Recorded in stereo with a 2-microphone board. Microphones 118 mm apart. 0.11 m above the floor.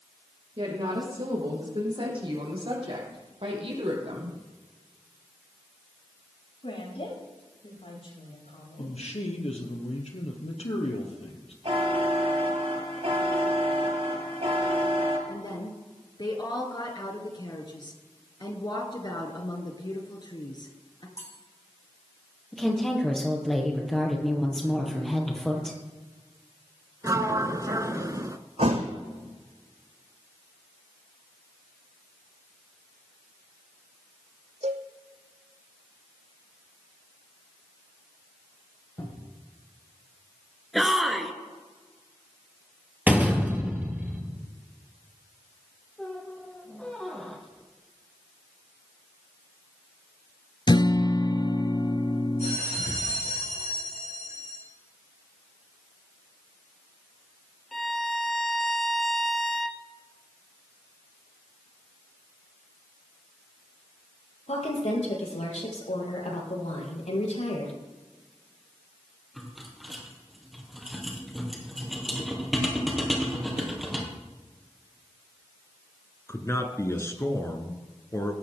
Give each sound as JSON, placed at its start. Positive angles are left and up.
{"t": 0.6, "sound": "a woman speaking", "side_deg": -45, "distance_m": 5.5}
{"t": 6.6, "sound": "a woman speaking", "side_deg": 60, "distance_m": 7.5}
{"t": 8.8, "sound": "a man speaking", "side_deg": 65, "distance_m": 2.5}
{"t": 11.7, "sound": "a buzzer", "side_deg": -55, "distance_m": 2.5}
{"t": 15.3, "sound": "a woman speaking", "side_deg": 35, "distance_m": 2.0}
{"t": 21.2, "sound": "cutlery clinking", "side_deg": 25, "distance_m": 3.5}
{"t": 22.5, "sound": "a woman speaking", "side_deg": 5, "distance_m": 3.0}
{"t": 27.0, "sound": "a sliding door", "side_deg": -25, "distance_m": 0.7}
{"t": 28.6, "sound": "a thud", "side_deg": -60, "distance_m": 1.5}
{"t": 34.6, "sound": "a cowbell", "side_deg": -65, "distance_m": 1.2}
{"t": 39.0, "sound": "a cupboard door", "side_deg": 30, "distance_m": 3.5}
{"t": 40.8, "sound": "a shout", "side_deg": -5, "distance_m": 1.3}
{"t": 43.1, "sound": "a door slam", "side_deg": -15, "distance_m": 1.5}
{"t": 46.0, "sound": "a squeak", "side_deg": 10, "distance_m": 1.9}
{"t": 50.7, "sound": "a guitar", "side_deg": 40, "distance_m": 0.7}
{"t": 52.4, "sound": "a bell", "side_deg": 65, "distance_m": 3.5}
{"t": 57.7, "sound": "a violin", "side_deg": 0, "distance_m": 0.6}
{"t": 64.5, "sound": "a woman speaking", "side_deg": 65, "distance_m": 3.5}
{"t": 69.4, "sound": "a rattle", "side_deg": 0, "distance_m": 3.0}
{"t": 76.3, "sound": "a man speaking", "side_deg": 25, "distance_m": 1.3}